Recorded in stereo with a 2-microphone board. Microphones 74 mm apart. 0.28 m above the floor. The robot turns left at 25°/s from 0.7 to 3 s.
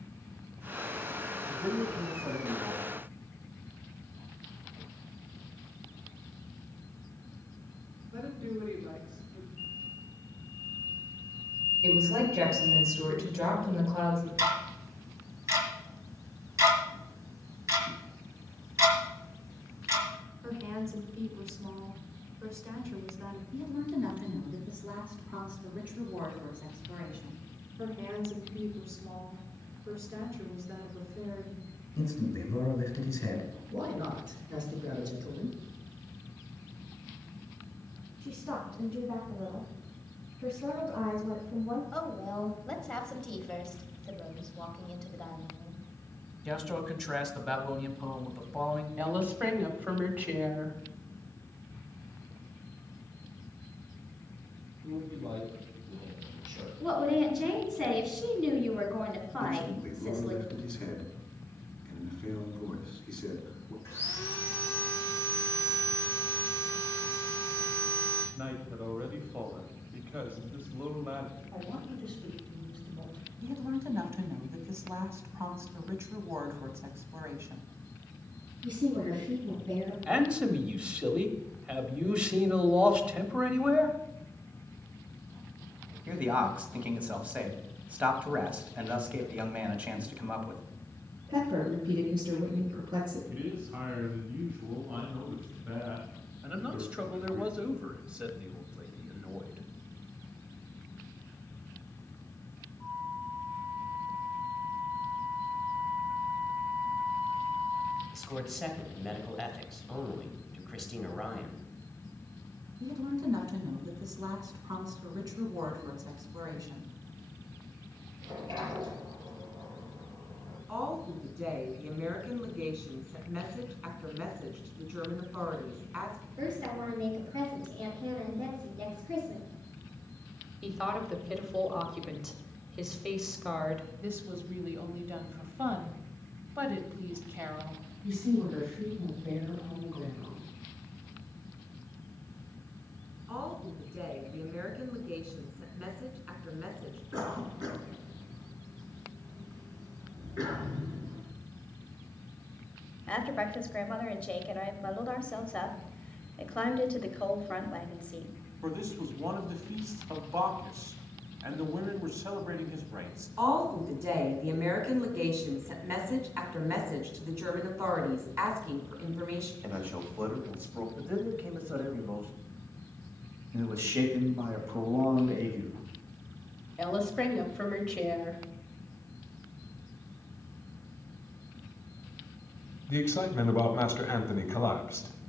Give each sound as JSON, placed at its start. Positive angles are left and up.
{"t": 1.5, "sound": "a man speaking", "azimuth_deg": -25, "distance_m": 1.7}
{"t": 8.1, "sound": "a woman speaking", "side_deg": -70, "distance_m": 4.5}
{"t": 9.6, "sound": "an explosion", "side_deg": -80, "distance_m": 4.0}
{"t": 11.8, "sound": "a woman speaking", "side_deg": -40, "distance_m": 4.5}
{"t": 14.4, "sound": "ticking", "side_deg": -40, "distance_m": 1.7}
{"t": 20.4, "sound": "a woman speaking", "side_deg": -40, "distance_m": 2.5}
{"t": 23.5, "sound": "a woman speaking", "side_deg": -20, "distance_m": 3.5}
{"t": 27.8, "sound": "a woman speaking", "side_deg": -35, "distance_m": 3.5}
{"t": 32.0, "sound": "a man speaking", "side_deg": 40, "distance_m": 3.0}
{"t": 33.7, "sound": "a man speaking", "side_deg": -70, "distance_m": 3.0}
{"t": 38.2, "sound": "a woman speaking", "side_deg": -15, "distance_m": 2.5}
{"t": 41.9, "sound": "a woman speaking", "side_deg": 10, "distance_m": 1.4}
{"t": 46.5, "sound": "a man speaking", "side_deg": 0, "distance_m": 1.2}
{"t": 49.0, "sound": "a woman speaking", "side_deg": -20, "distance_m": 1.4}
{"t": 54.8, "sound": "a man speaking", "side_deg": -70, "distance_m": 5.5}
{"t": 56.8, "sound": "a woman speaking", "side_deg": -5, "distance_m": 3.0}
{"t": 59.4, "sound": "a man speaking", "side_deg": 15, "distance_m": 2.5}
{"t": 63.9, "sound": "sawing", "side_deg": 30, "distance_m": 3.0}
{"t": 68.3, "sound": "a man speaking", "side_deg": -25, "distance_m": 1.1}
{"t": 71.5, "sound": "a man speaking", "side_deg": -70, "distance_m": 5.5}
{"t": 73.4, "sound": "a woman speaking", "side_deg": -35, "distance_m": 1.4}
{"t": 78.6, "sound": "a woman speaking", "side_deg": -75, "distance_m": 5.0}
{"t": 80.1, "sound": "a man speaking", "side_deg": -15, "distance_m": 1.0}
{"t": 86.1, "sound": "a man speaking", "side_deg": -20, "distance_m": 1.3}
{"t": 91.3, "sound": "a woman speaking", "side_deg": -65, "distance_m": 4.0}
{"t": 93.3, "sound": "a man speaking", "side_deg": -25, "distance_m": 1.9}
{"t": 96.4, "sound": "a man speaking", "side_deg": -15, "distance_m": 1.2}
{"t": 102.8, "sound": "a flute", "side_deg": -40, "distance_m": 1.4}
{"t": 108.1, "sound": "a man speaking", "side_deg": 0, "distance_m": 1.4}
{"t": 112.8, "sound": "a woman speaking", "side_deg": -60, "distance_m": 2.5}
{"t": 118.2, "sound": "a sliding door", "side_deg": -80, "distance_m": 4.5}
{"t": 120.7, "sound": "a woman speaking", "side_deg": -30, "distance_m": 3.0}
{"t": 126.4, "sound": "a woman speaking", "side_deg": -70, "distance_m": 5.0}
{"t": 130.6, "sound": "a woman speaking", "side_deg": -5, "distance_m": 0.9}
{"t": 134.0, "sound": "a woman speaking", "side_deg": -30, "distance_m": 1.2}
{"t": 138.0, "sound": "a woman speaking", "side_deg": -30, "distance_m": 2.5}
{"t": 143.3, "sound": "a woman speaking", "side_deg": -25, "distance_m": 2.5}
{"t": 147.1, "sound": "a cough", "side_deg": -55, "distance_m": 3.0}
{"t": 153.1, "sound": "a woman speaking", "side_deg": 15, "distance_m": 0.9}
{"t": 158.6, "sound": "a man speaking", "side_deg": -45, "distance_m": 1.4}
{"t": 163.4, "sound": "a woman speaking", "side_deg": -40, "distance_m": 2.5}
{"t": 169.6, "sound": "a man speaking", "side_deg": -25, "distance_m": 1.5}
{"t": 171.0, "sound": "a man speaking", "side_deg": -25, "distance_m": 1.3}
{"t": 173.5, "sound": "a man speaking", "side_deg": -40, "distance_m": 1.2}
{"t": 176.8, "sound": "a woman speaking", "side_deg": 10, "distance_m": 0.9}
{"t": 182.9, "sound": "a man speaking", "side_deg": 35, "distance_m": 1.2}